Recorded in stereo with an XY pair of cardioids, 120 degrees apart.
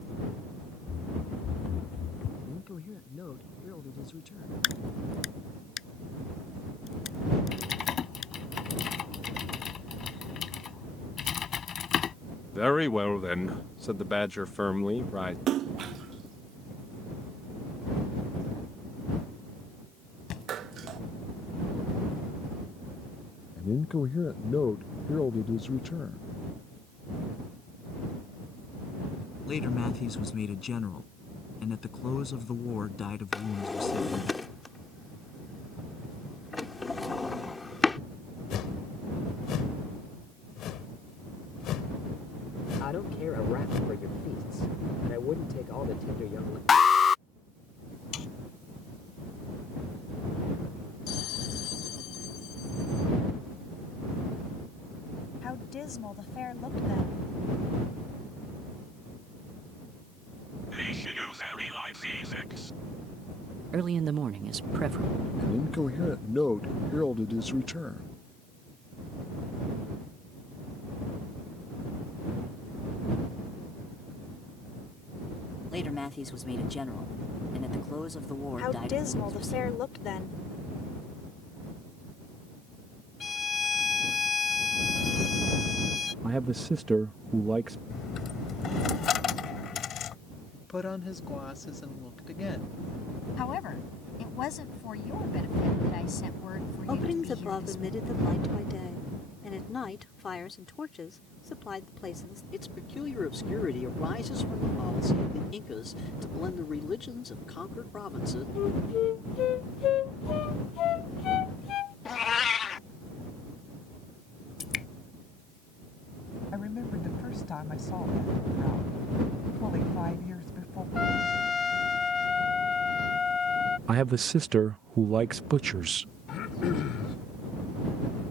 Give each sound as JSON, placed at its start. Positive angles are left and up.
{"t": 0.9, "sound": "running footsteps", "azimuth_deg": 45}
{"t": 2.4, "sound": "a man speaking", "azimuth_deg": 35}
{"t": 4.6, "sound": "a crack", "azimuth_deg": 55}
{"t": 7.5, "sound": "typing on a keyboard", "azimuth_deg": 45}
{"t": 12.6, "sound": "a man speaking", "azimuth_deg": 10}
{"t": 15.5, "sound": "a splash", "azimuth_deg": -55}
{"t": 20.3, "sound": "a thud", "azimuth_deg": 65}
{"t": 23.6, "sound": "a man speaking", "azimuth_deg": 30}
{"t": 29.5, "sound": "a man speaking", "azimuth_deg": 40}
{"t": 33.3, "sound": "a drawer", "azimuth_deg": 20}
{"t": 38.5, "sound": "a whoosh", "azimuth_deg": 70}
{"t": 42.8, "sound": "a man speaking", "azimuth_deg": 60}
{"t": 46.7, "sound": "an alarm", "azimuth_deg": 35}
{"t": 48.1, "sound": "sawing", "azimuth_deg": 60}
{"t": 51.1, "sound": "a bell", "azimuth_deg": 70}
{"t": 55.4, "sound": "a woman speaking", "azimuth_deg": 50}
{"t": 60.7, "sound": "whispering", "azimuth_deg": -5}
{"t": 63.7, "sound": "a man speaking", "azimuth_deg": -45}
{"t": 65.4, "sound": "a man speaking", "azimuth_deg": 15}
{"t": 75.7, "sound": "a man speaking", "azimuth_deg": 20}
{"t": 78.6, "sound": "a woman speaking", "azimuth_deg": 65}
{"t": 83.2, "sound": "a violin", "azimuth_deg": 30}
{"t": 86.2, "sound": "a man speaking", "azimuth_deg": -15}
{"t": 87.9, "sound": "a dropped coin", "azimuth_deg": 50}
{"t": 90.5, "sound": "a woman speaking", "azimuth_deg": 25}
{"t": 93.4, "sound": "a woman speaking", "azimuth_deg": 65}
{"t": 96.9, "sound": "a woman speaking", "azimuth_deg": 35}
{"t": 102.5, "sound": "a man speaking", "azimuth_deg": 35}
{"t": 108.5, "sound": "a flute", "azimuth_deg": 65}
{"t": 112.0, "sound": "a cat meowing", "azimuth_deg": 40}
{"t": 114.6, "sound": "dripping", "azimuth_deg": 40}
{"t": 116.5, "sound": "a woman speaking", "azimuth_deg": 35}
{"t": 121.0, "sound": "a trumpet", "azimuth_deg": 30}
{"t": 123.9, "sound": "a man speaking", "azimuth_deg": -45}
{"t": 126.3, "sound": "throat clearing", "azimuth_deg": 65}